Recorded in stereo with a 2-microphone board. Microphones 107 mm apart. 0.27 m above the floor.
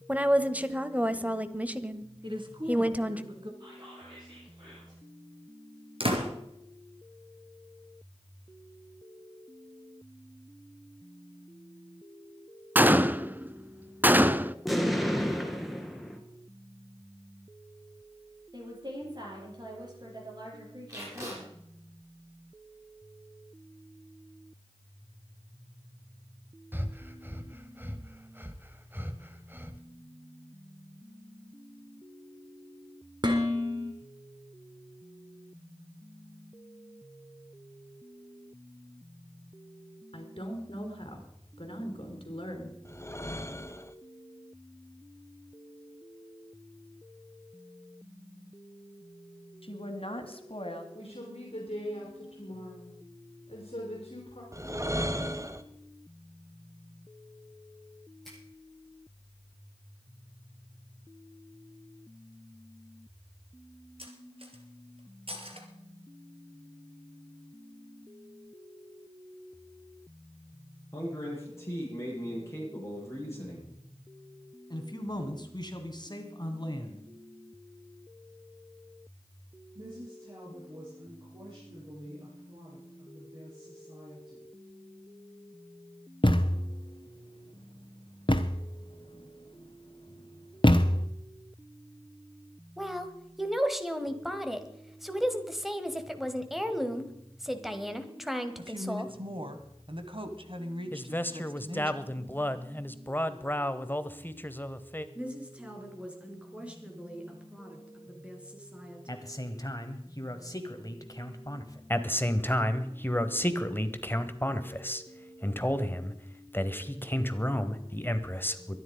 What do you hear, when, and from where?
0.1 s a woman speaking: 15° right (ahead or behind), 0.9 m
2.2 s a woman speaking: 50° right (ahead or behind), 3 m
3.6 s whispering: 50° right (ahead or behind), 9.5 m
6.0 s a door slam: 60° right (ahead or behind), 3 m
12.8 s a gunshot: 15° right (ahead or behind), 0.6 m
14.7 s an explosion: centre (ahead or behind), 2 m
18.5 s a woman speaking: 40° right (ahead or behind), 7 m
20.9 s tape being pulled: 30° right (ahead or behind), 8 m
26.7 s breathing: 20° right (ahead or behind), 1.3 m
33.2 s dishes clattering: 45° right (ahead or behind), 2.5 m
40.1 s a woman speaking: 55° left (ahead or behind), 4 m
42.9 s a whoosh: 25° left (ahead or behind), 0.8 m
49.6 s a woman speaking: 60° left (ahead or behind), 2.5 m
51.0 s a woman speaking: 65° left (ahead or behind), 3 m
54.5 s a whoosh: 30° right (ahead or behind), 1.1 m
58.2 s a finger snap: 5° left (ahead or behind), 9 m
64.0 s cutlery clinking: 60° right (ahead or behind), 3 m
70.9 s a man speaking: 25° left (ahead or behind), 9.5 m
74.7 s a man speaking: 40° left (ahead or behind), 2.5 m
79.8 s a woman speaking: 50° right (ahead or behind), 9 m
86.2 s a thud: 50° left (ahead or behind), 1.3 m
92.8 s a woman speaking: centre (ahead or behind), 1.3 m
98.6 s a woman speaking: 55° right (ahead or behind), 1.9 m
100.9 s a man speaking: 20° left (ahead or behind), 0.9 m
105.2 s a woman speaking: 10° right (ahead or behind), 4 m
109.1 s a man speaking: 35° left (ahead or behind), 1.4 m
111.9 s a man speaking: 20° left (ahead or behind), 1.2 m